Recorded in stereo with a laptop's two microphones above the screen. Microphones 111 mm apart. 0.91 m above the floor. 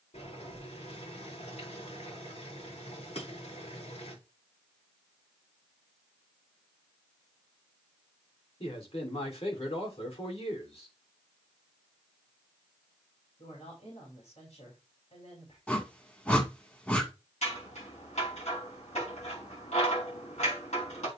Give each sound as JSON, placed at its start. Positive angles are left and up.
{"t": 0.1, "sound": "boiling", "side_deg": 80, "distance_m": 3.5}
{"t": 3.1, "sound": "breaking glass", "side_deg": 65, "distance_m": 6.0}
{"t": 8.6, "sound": "a man speaking", "side_deg": 65, "distance_m": 3.0}
{"t": 13.4, "sound": "a woman speaking", "side_deg": 70, "distance_m": 5.5}
{"t": 15.7, "sound": "a whoosh", "side_deg": 15, "distance_m": 1.8}
{"t": 17.4, "sound": "scissors", "side_deg": 85, "distance_m": 3.5}